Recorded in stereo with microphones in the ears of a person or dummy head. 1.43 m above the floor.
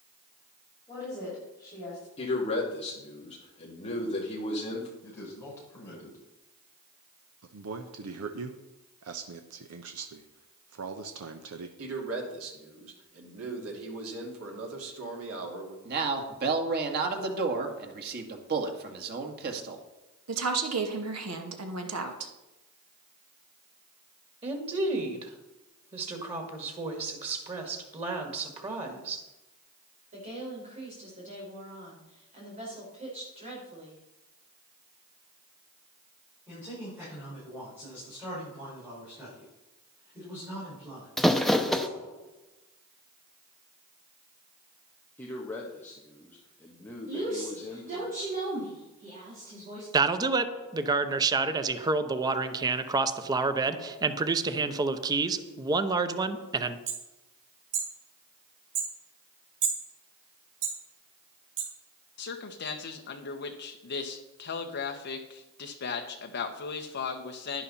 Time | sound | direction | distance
0.9 | a woman speaking | 20° left (ahead or behind) | 6.5 m
2.2 | a man speaking | 35° left (ahead or behind) | 2.5 m
5.0 | a man speaking | 20° left (ahead or behind) | 6 m
7.4 | a man speaking | 75° right (ahead or behind) | 0.9 m
11.8 | a man speaking | 80° right | 2.5 m
15.8 | a man speaking | 55° right (ahead or behind) | 1.8 m
20.3 | a woman speaking | 85° right | 1.9 m
24.4 | a woman speaking | 35° right (ahead or behind) | 1.8 m
30.1 | a woman speaking | 35° right (ahead or behind) | 5 m
36.5 | a man speaking | 10° right (ahead or behind) | 5.5 m
41.2 | crumpling | centre (ahead or behind) | 0.7 m
45.2 | a man speaking | 15° left (ahead or behind) | 1.5 m
47.1 | a woman speaking | 40° right (ahead or behind) | 3.5 m
49.9 | a man speaking | 25° right (ahead or behind) | 0.7 m
56.9 | hammering | 45° right (ahead or behind) | 3.5 m
62.2 | a man speaking | 60° left (ahead or behind) | 1.5 m